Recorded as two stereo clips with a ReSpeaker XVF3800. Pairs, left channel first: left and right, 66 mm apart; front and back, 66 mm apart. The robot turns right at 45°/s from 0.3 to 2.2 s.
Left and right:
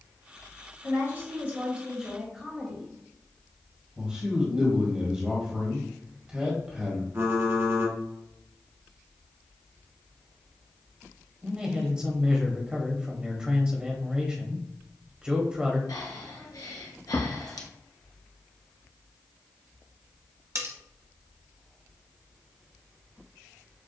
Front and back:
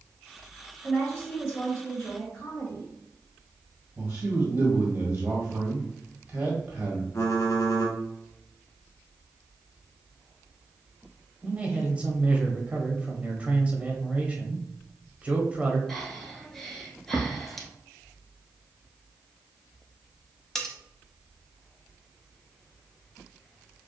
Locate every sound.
0.8 s a woman speaking: 80° right, 1.5 m; by 2.9 s 20° right, 1.5 m
4.0 s a man speaking: 140° right, 1.5 m
7.1 s typing on a keyboard: 40° right, 1.1 m
11.4 s a man speaking: 145° right, 1.0 m
15.9 s breathing: 85° left, 1.1 m
20.6 s cutlery clinking: 75° right, 0.9 m